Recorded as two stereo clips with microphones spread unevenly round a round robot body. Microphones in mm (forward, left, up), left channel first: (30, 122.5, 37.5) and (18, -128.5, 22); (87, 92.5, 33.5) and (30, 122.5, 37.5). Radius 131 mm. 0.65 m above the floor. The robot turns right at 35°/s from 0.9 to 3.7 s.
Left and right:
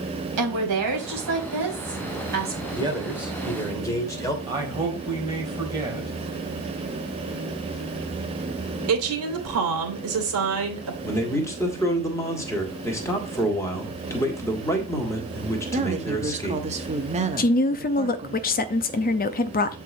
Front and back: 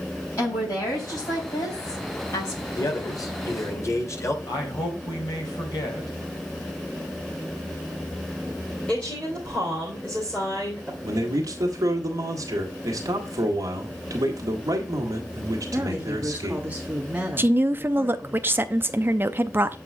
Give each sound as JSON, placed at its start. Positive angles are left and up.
{"t": 0.4, "sound": "a woman speaking", "azimuth_deg": -95, "distance_m": 4.0}
{"t": 2.8, "sound": "a man speaking", "azimuth_deg": -25, "distance_m": 2.5}
{"t": 4.5, "sound": "a man speaking", "azimuth_deg": -20, "distance_m": 3.5}
{"t": 8.9, "sound": "a woman speaking", "azimuth_deg": -105, "distance_m": 2.5}
{"t": 11.0, "sound": "a man speaking", "azimuth_deg": 165, "distance_m": 1.6}
{"t": 15.7, "sound": "a woman speaking", "azimuth_deg": -140, "distance_m": 1.2}
{"t": 17.4, "sound": "a woman speaking", "azimuth_deg": 115, "distance_m": 0.5}